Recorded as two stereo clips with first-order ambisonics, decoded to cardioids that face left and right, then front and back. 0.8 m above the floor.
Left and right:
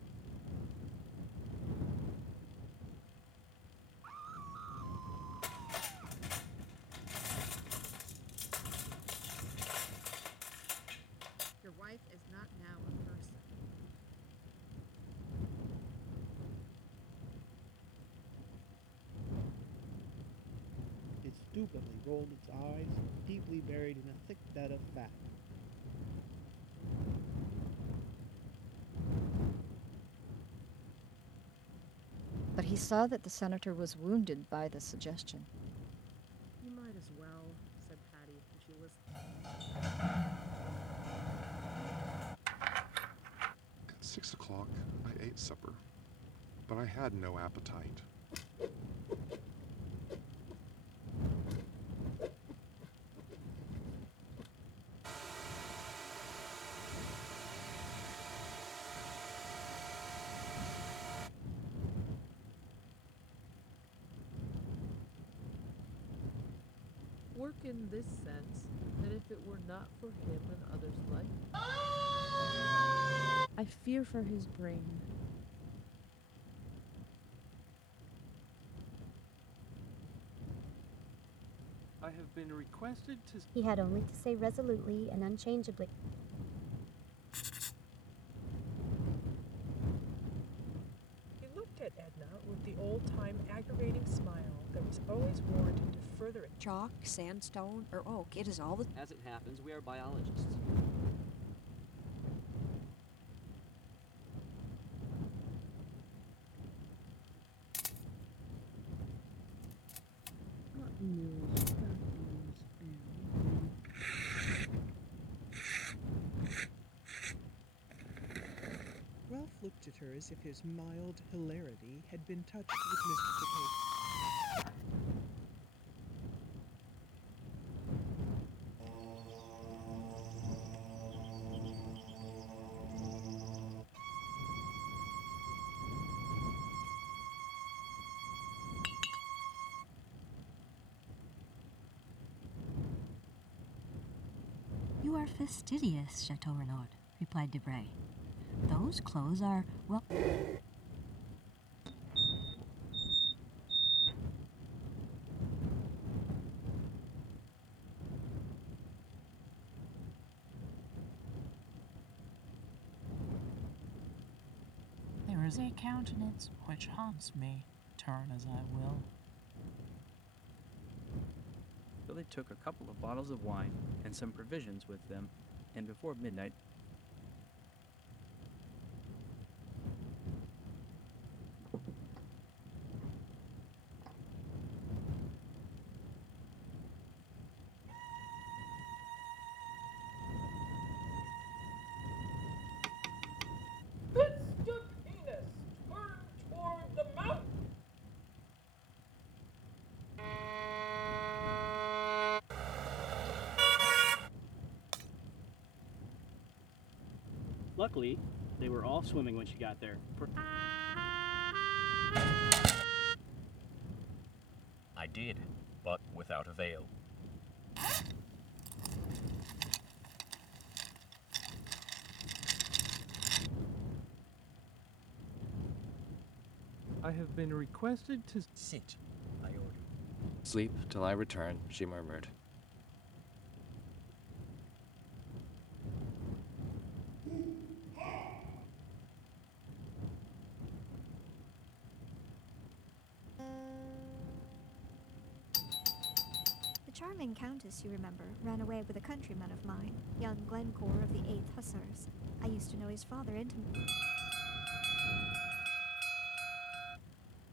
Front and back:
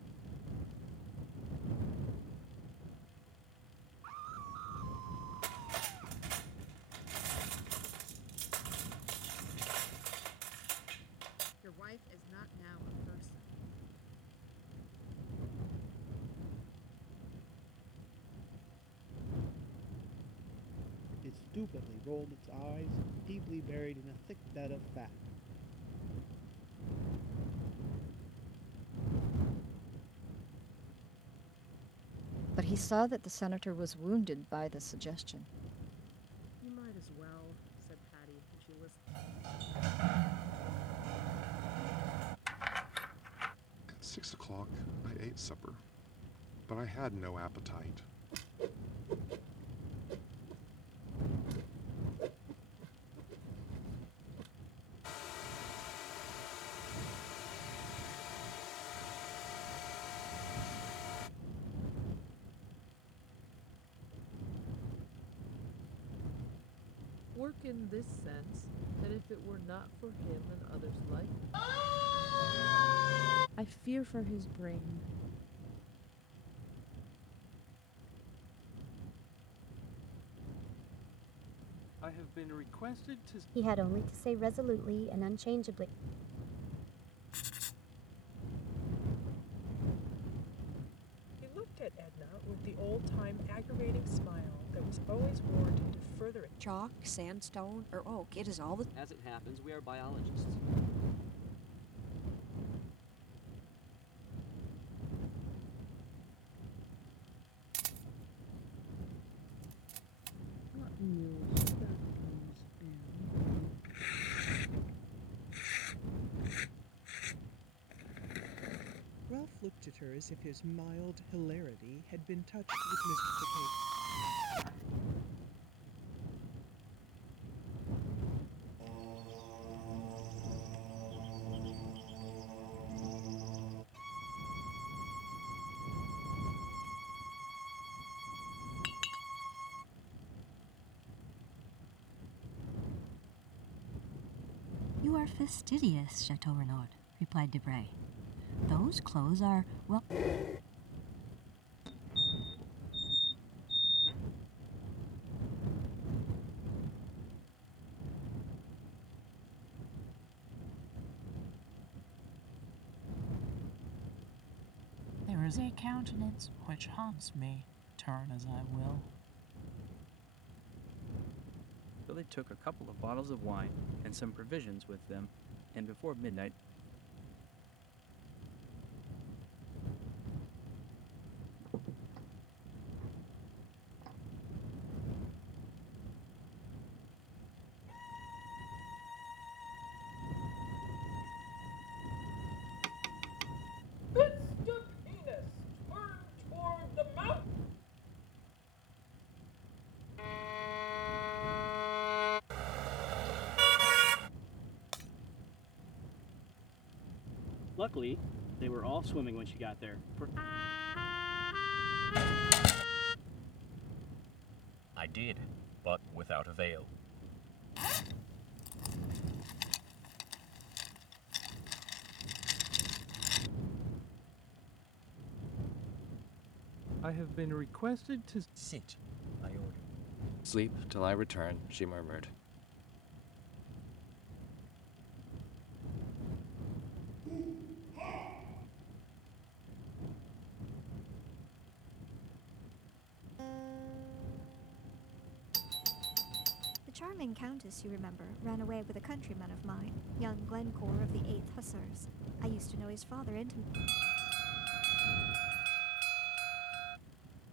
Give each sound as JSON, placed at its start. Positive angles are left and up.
{"t": 4.0, "sound": "a scream", "azimuth_deg": -155}
{"t": 5.4, "sound": "cutlery clinking", "azimuth_deg": 155}
{"t": 11.6, "sound": "a woman speaking", "azimuth_deg": -25}
{"t": 21.2, "sound": "a man speaking", "azimuth_deg": -90}
{"t": 32.6, "sound": "a woman speaking", "azimuth_deg": -100}
{"t": 36.6, "sound": "a woman speaking", "azimuth_deg": -20}
{"t": 39.1, "sound": "a sliding door", "azimuth_deg": 180}
{"t": 42.5, "sound": "keys jangling", "azimuth_deg": -85}
{"t": 43.9, "sound": "a man speaking", "azimuth_deg": -80}
{"t": 48.3, "sound": "a whoosh", "azimuth_deg": 155}
{"t": 55.0, "sound": "a hair dryer", "azimuth_deg": -25}
{"t": 67.3, "sound": "a woman speaking", "azimuth_deg": -175}
{"t": 71.5, "sound": "a siren", "azimuth_deg": -10}
{"t": 73.6, "sound": "a woman speaking", "azimuth_deg": 65}
{"t": 82.0, "sound": "a man speaking", "azimuth_deg": -40}
{"t": 83.5, "sound": "a woman speaking", "azimuth_deg": -130}
{"t": 87.3, "sound": "writing", "azimuth_deg": 20}
{"t": 91.4, "sound": "a woman speaking", "azimuth_deg": -30}
{"t": 96.6, "sound": "a woman speaking", "azimuth_deg": 125}
{"t": 99.0, "sound": "a man speaking", "azimuth_deg": -10}
{"t": 107.7, "sound": "a camera shutter", "azimuth_deg": 165}
{"t": 110.7, "sound": "a woman speaking", "azimuth_deg": -15}
{"t": 113.8, "sound": "tearing paper", "azimuth_deg": -20}
{"t": 119.3, "sound": "a woman speaking", "azimuth_deg": 180}
{"t": 122.7, "sound": "a scream", "azimuth_deg": 120}
{"t": 128.8, "sound": "a bird", "azimuth_deg": -140}
{"t": 133.9, "sound": "a violin", "azimuth_deg": -90}
{"t": 138.8, "sound": "a clink", "azimuth_deg": 35}
{"t": 145.0, "sound": "a woman speaking", "azimuth_deg": -175}
{"t": 150.1, "sound": "breathing", "azimuth_deg": -55}
{"t": 151.9, "sound": "a fire alarm", "azimuth_deg": -80}
{"t": 165.3, "sound": "a woman speaking", "azimuth_deg": -130}
{"t": 172.1, "sound": "a man speaking", "azimuth_deg": -175}
{"t": 181.6, "sound": "a crack", "azimuth_deg": -155}
{"t": 187.9, "sound": "a violin", "azimuth_deg": -70}
{"t": 192.8, "sound": "tapping", "azimuth_deg": -145}
{"t": 194.2, "sound": "a shout", "azimuth_deg": -10}
{"t": 200.2, "sound": "a violin", "azimuth_deg": -40}
{"t": 202.5, "sound": "a car horn", "azimuth_deg": -140}
{"t": 204.9, "sound": "breaking glass", "azimuth_deg": -85}
{"t": 207.8, "sound": "a man speaking", "azimuth_deg": 70}
{"t": 210.4, "sound": "a trumpet", "azimuth_deg": -65}
{"t": 212.2, "sound": "a door slam", "azimuth_deg": -25}
{"t": 215.0, "sound": "a man speaking", "azimuth_deg": 170}
{"t": 217.8, "sound": "a zipper", "azimuth_deg": -40}
{"t": 227.0, "sound": "a man speaking", "azimuth_deg": -120}
{"t": 228.6, "sound": "a man speaking", "azimuth_deg": -105}
{"t": 230.4, "sound": "a man speaking", "azimuth_deg": 10}
{"t": 237.2, "sound": "a shout", "azimuth_deg": -115}
{"t": 243.4, "sound": "a guitar", "azimuth_deg": -170}
{"t": 245.5, "sound": "a doorbell", "azimuth_deg": 120}
{"t": 246.9, "sound": "a woman speaking", "azimuth_deg": -140}
{"t": 253.7, "sound": "an alarm", "azimuth_deg": -165}